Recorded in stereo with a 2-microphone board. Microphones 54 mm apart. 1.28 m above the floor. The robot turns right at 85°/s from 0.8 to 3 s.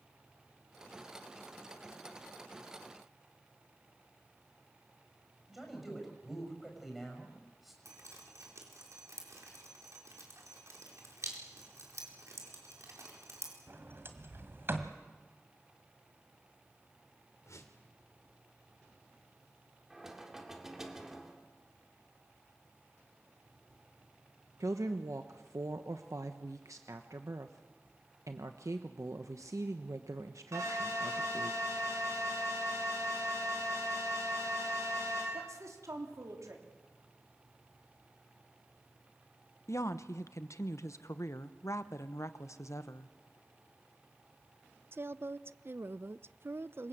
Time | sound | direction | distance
5.5 | a man speaking | 5° right (ahead or behind) | 6 m
7.8 | dripping | 65° right (ahead or behind) | 4.5 m
13.7 | a sliding door | 50° right (ahead or behind) | 1.7 m
17.4 | a whoosh | 70° left (ahead or behind) | 2.5 m
19.9 | knocking | 5° right (ahead or behind) | 2 m
24.6 | a woman speaking | 80° right | 1.1 m
30.5 | an alarm | 70° right (ahead or behind) | 8.5 m
35.3 | a woman speaking | 75° right (ahead or behind) | 3.5 m
39.7 | a woman speaking | 70° left (ahead or behind) | 1.1 m
44.9 | a woman speaking | 50° right (ahead or behind) | 0.6 m